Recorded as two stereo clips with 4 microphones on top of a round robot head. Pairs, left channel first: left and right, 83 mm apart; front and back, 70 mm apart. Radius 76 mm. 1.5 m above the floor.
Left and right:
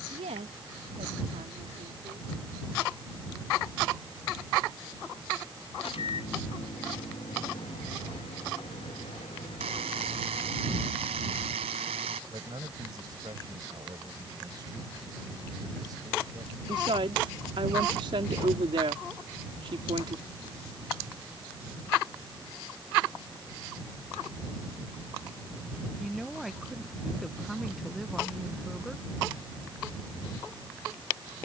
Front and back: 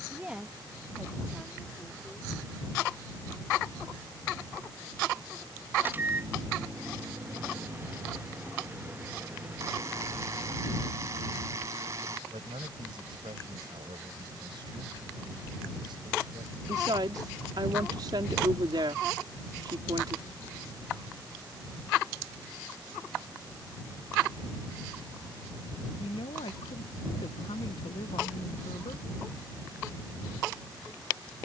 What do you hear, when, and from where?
0.1 s a woman speaking: 100° right; by 2.2 s 85° right
5.8 s a microwave: 120° left
9.6 s a buzzer: 115° right
12.3 s a man speaking: 145° right
16.7 s a woman speaking: 135° right
26.0 s a woman speaking: straight ahead